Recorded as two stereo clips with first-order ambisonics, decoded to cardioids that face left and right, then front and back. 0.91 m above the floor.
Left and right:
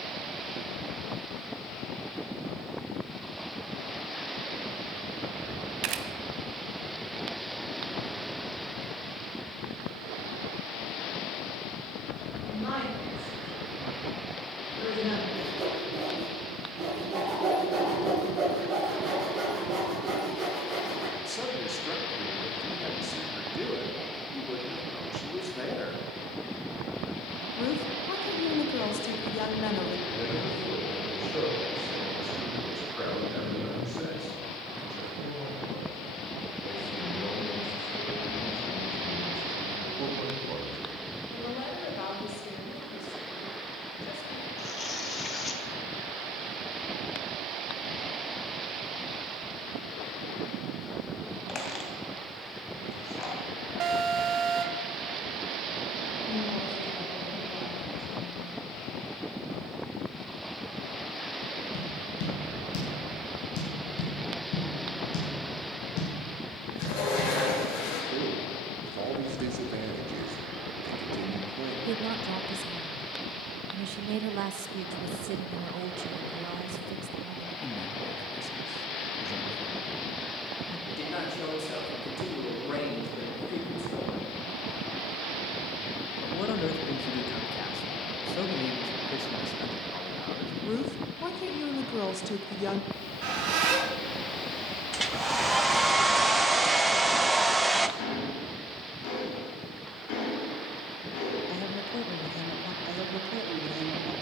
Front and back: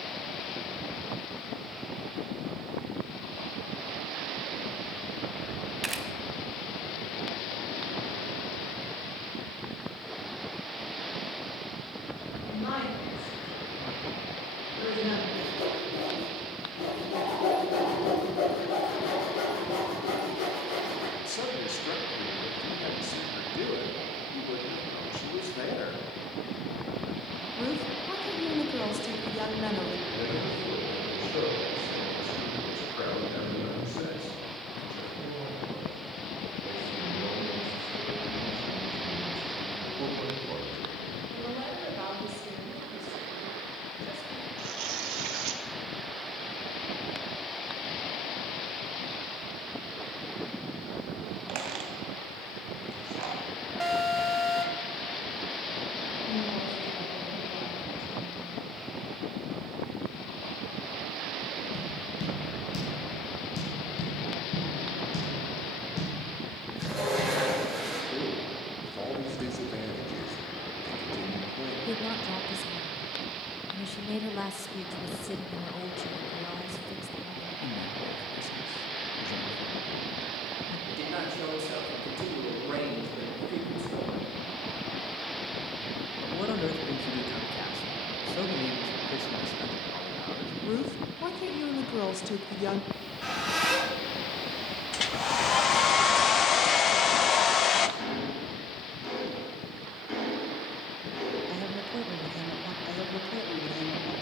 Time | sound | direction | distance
5.8 | a camera shutter | 100° right | 1.2 m
12.5 | a woman speaking | 30° left | 4.5 m
15.3 | sawing | 20° right | 8 m
21.2 | a man speaking | 10° left | 2.5 m
27.6 | a woman speaking | 75° left | 1.8 m
30.1 | a man speaking | 15° left | 9 m
35.2 | a man speaking | 130° left | 7 m
40.0 | a man speaking | 135° right | 1.9 m
41.3 | a woman speaking | 120° left | 4 m
44.6 | tearing paper | 160° left | 1.5 m
51.5 | a squeak | 155° left | 2.5 m
53.8 | an alarm | 105° right | 1.3 m
56.3 | a woman speaking | 20° left | 7 m
61.7 | tapping | 60° left | 5 m
66.8 | a sliding door | 90° left | 9 m
68.1 | a man speaking | 85° right | 2 m
71.8 | a woman speaking | 75° right | 0.9 m
77.6 | a man speaking | 20° left | 1.1 m
80.9 | a man speaking | 140° left | 3 m
86.2 | a man speaking | 50° left | 1.3 m
90.6 | a woman speaking | 25° left | 0.8 m
92.9 | a squeak | 85° right | 4 m
94.9 | a hair dryer | 15° right | 0.7 m
98.0 | ticking | 75° left | 4.5 m
101.5 | a woman speaking | 135° left | 0.8 m
102.8 | a woman speaking | 50° right | 1.7 m